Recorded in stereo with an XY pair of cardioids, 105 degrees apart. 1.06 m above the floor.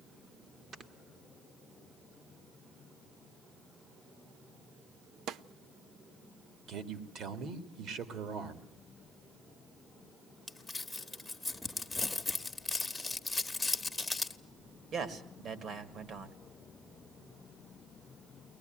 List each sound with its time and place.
0.7 s snoring: 50° right, 1.5 m
5.3 s a snare drum: 70° right, 0.6 m
6.7 s a man speaking: 65° right, 2.5 m
10.5 s crumpling: 15° left, 1.2 m
14.9 s a man speaking: 60° right, 2 m